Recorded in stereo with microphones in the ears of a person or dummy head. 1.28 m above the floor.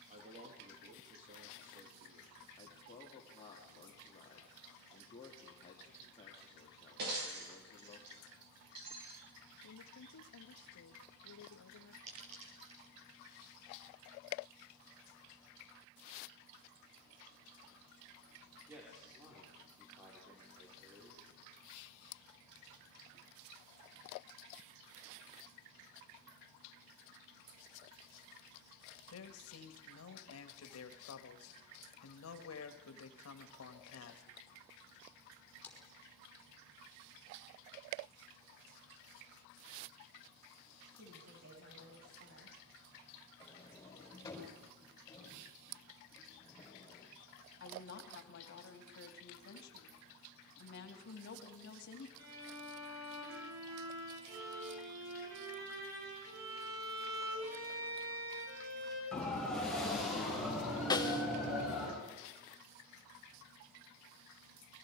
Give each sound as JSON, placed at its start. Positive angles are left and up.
{"t": 0.1, "sound": "a man speaking", "side_deg": -40, "distance_m": 2.5}
{"t": 2.6, "sound": "a man speaking", "side_deg": 25, "distance_m": 2.5}
{"t": 7.0, "sound": "breaking glass", "side_deg": -60, "distance_m": 9.5}
{"t": 9.6, "sound": "a woman speaking", "side_deg": 80, "distance_m": 1.2}
{"t": 12.1, "sound": "a dropped coin", "side_deg": -40, "distance_m": 5.5}
{"t": 18.7, "sound": "a man speaking", "side_deg": -10, "distance_m": 4.5}
{"t": 29.1, "sound": "a man speaking", "side_deg": 80, "distance_m": 2.0}
{"t": 35.6, "sound": "a splash", "side_deg": 10, "distance_m": 5.0}
{"t": 41.0, "sound": "a woman speaking", "side_deg": -85, "distance_m": 8.0}
{"t": 43.4, "sound": "a sliding door", "side_deg": 15, "distance_m": 5.0}
{"t": 47.6, "sound": "a woman speaking", "side_deg": 60, "distance_m": 2.5}
{"t": 52.2, "sound": "a violin", "side_deg": -80, "distance_m": 8.0}
{"t": 59.1, "sound": "a siren", "side_deg": 5, "distance_m": 6.0}
{"t": 60.9, "sound": "a snare drum", "side_deg": 20, "distance_m": 1.2}